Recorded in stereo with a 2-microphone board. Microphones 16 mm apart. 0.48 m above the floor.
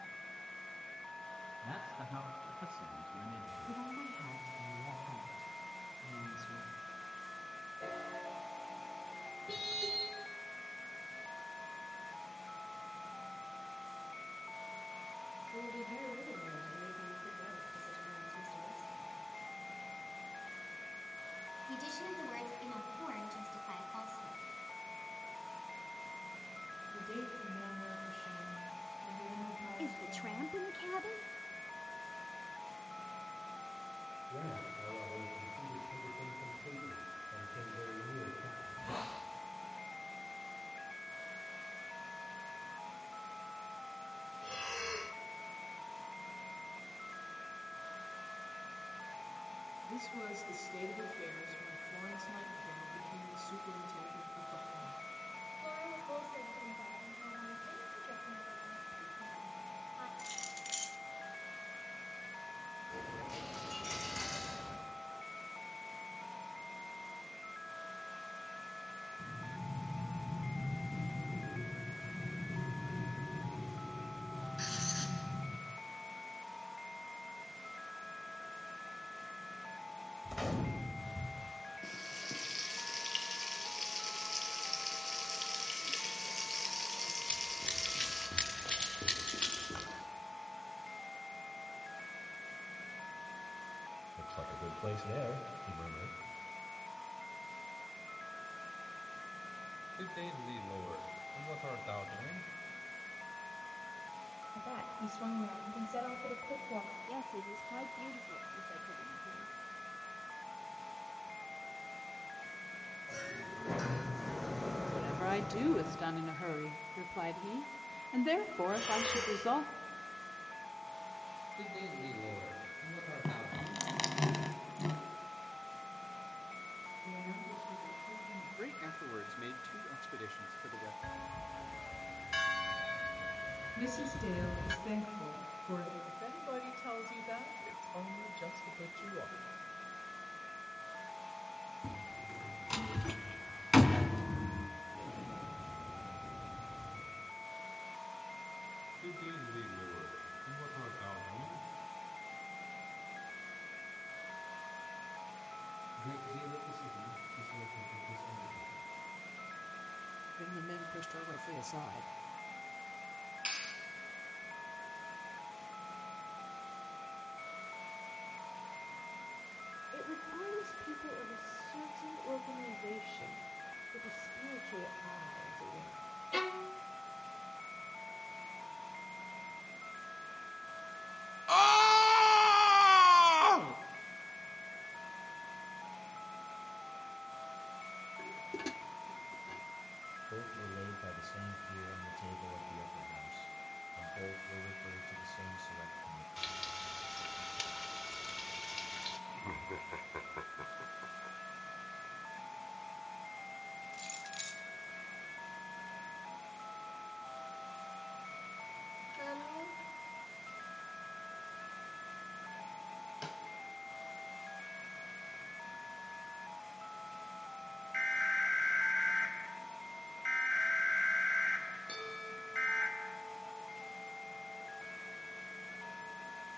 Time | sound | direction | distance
1.6 | a man speaking | 50° right (ahead or behind) | 3 m
3.7 | a woman speaking | 30° right (ahead or behind) | 4 m
7.8 | a piano | 65° left (ahead or behind) | 6 m
9.5 | a car horn | 65° left (ahead or behind) | 4.5 m
15.5 | a woman speaking | 10° left (ahead or behind) | 7 m
21.7 | a woman speaking | 5° left (ahead or behind) | 4 m
26.9 | a woman speaking | 5° left (ahead or behind) | 8 m
29.8 | a woman speaking | centre (ahead or behind) | 0.8 m
34.3 | a man speaking | 30° right (ahead or behind) | 7.5 m
38.6 | a hiss | 25° left (ahead or behind) | 7 m
44.4 | breathing | 65° left (ahead or behind) | 1.1 m
49.8 | a woman speaking | 30° left (ahead or behind) | 4.5 m
55.6 | a woman speaking | 10° left (ahead or behind) | 2.5 m
60.2 | keys jangling | 30° left (ahead or behind) | 0.8 m
62.9 | a dropped coin | 25° left (ahead or behind) | 9.5 m
69.2 | breathing | 5° right (ahead or behind) | 2 m
74.6 | writing | 5° right (ahead or behind) | 3.5 m
80.2 | a gunshot | 45° left (ahead or behind) | 2 m
81.8 | frying | 10° left (ahead or behind) | 4.5 m
87.3 | running footsteps | 75° left (ahead or behind) | 6 m
94.2 | a man speaking | 55° left (ahead or behind) | 1.8 m
100.0 | a man speaking | 10° left (ahead or behind) | 2.5 m
104.5 | a woman speaking | 20° right (ahead or behind) | 2.0 m
107.1 | a woman speaking | 30° left (ahead or behind) | 0.8 m
113.1 | a sliding door | 35° left (ahead or behind) | 9 m
114.9 | a woman speaking | 30° left (ahead or behind) | 1.1 m
118.7 | breathing | 65° left (ahead or behind) | 5.5 m
121.6 | a man speaking | 35° left (ahead or behind) | 6.5 m
123.2 | dripping | 40° left (ahead or behind) | 1.8 m
127.0 | a woman speaking | 70° left (ahead or behind) | 7.5 m
128.6 | a man speaking | 15° right (ahead or behind) | 0.9 m
131.0 | a bell | 30° right (ahead or behind) | 0.6 m
133.8 | a woman speaking | 10° right (ahead or behind) | 5.5 m
136.1 | a woman speaking | 60° right (ahead or behind) | 1.9 m
141.8 | a door slam | 30° right (ahead or behind) | 3 m
144.9 | an explosion | 85° left | 5.5 m
149.0 | a man speaking | 25° left (ahead or behind) | 4.5 m
156.0 | a man speaking | 35° left (ahead or behind) | 3.5 m
160.4 | a woman speaking | 10° left (ahead or behind) | 0.7 m
163.4 | a clap | 70° right (ahead or behind) | 3.5 m
169.9 | a woman speaking | 15° left (ahead or behind) | 1.3 m
176.3 | a violin | 25° right (ahead or behind) | 0.6 m
181.5 | a scream | 25° right (ahead or behind) | 0.7 m
188.2 | dishes clattering | 30° right (ahead or behind) | 0.7 m
190.3 | a man speaking | 40° left (ahead or behind) | 1.9 m
196.4 | frying | 10° left (ahead or behind) | 1.7 m
199.3 | laughter | 10° right (ahead or behind) | 0.9 m
203.9 | keys jangling | 55° right (ahead or behind) | 1.3 m
209.1 | a child speaking | 50° left (ahead or behind) | 1.0 m
213.2 | a snare drum | 65° right (ahead or behind) | 1.5 m
217.9 | an alarm | 40° left (ahead or behind) | 4 m
221.9 | a bell | 85° left | 6.5 m